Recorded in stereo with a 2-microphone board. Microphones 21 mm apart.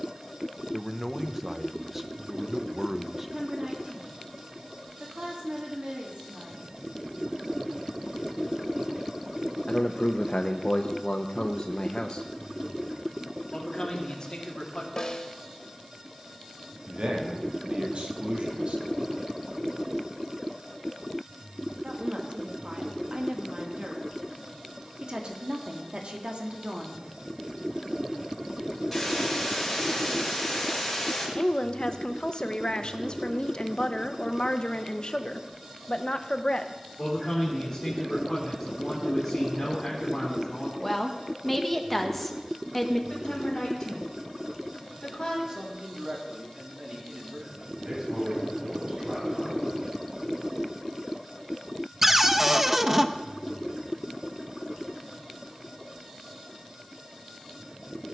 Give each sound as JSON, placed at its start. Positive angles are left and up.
{"t": 0.7, "sound": "a man speaking", "side_deg": -15, "distance_m": 0.7}
{"t": 3.2, "sound": "a woman speaking", "side_deg": -65, "distance_m": 2.5}
{"t": 9.7, "sound": "a man speaking", "side_deg": 50, "distance_m": 0.7}
{"t": 13.5, "sound": "a man speaking", "side_deg": 35, "distance_m": 2.5}
{"t": 15.0, "sound": "a snare drum", "side_deg": 35, "distance_m": 0.8}
{"t": 16.9, "sound": "a man speaking", "side_deg": -65, "distance_m": 1.9}
{"t": 21.8, "sound": "a woman speaking", "side_deg": -65, "distance_m": 1.5}
{"t": 25.0, "sound": "a woman speaking", "side_deg": -55, "distance_m": 1.7}
{"t": 28.9, "sound": "a hiss", "side_deg": 5, "distance_m": 4.5}
{"t": 31.4, "sound": "a woman speaking", "side_deg": 40, "distance_m": 0.7}
{"t": 37.0, "sound": "a man speaking", "side_deg": 20, "distance_m": 2.0}
{"t": 40.8, "sound": "a woman speaking", "side_deg": 5, "distance_m": 1.2}
{"t": 43.1, "sound": "a woman speaking", "side_deg": 35, "distance_m": 4.0}
{"t": 45.5, "sound": "a man speaking", "side_deg": -30, "distance_m": 2.5}
{"t": 47.7, "sound": "a man speaking", "side_deg": -60, "distance_m": 6.0}
{"t": 52.0, "sound": "a cupboard door", "side_deg": -15, "distance_m": 0.5}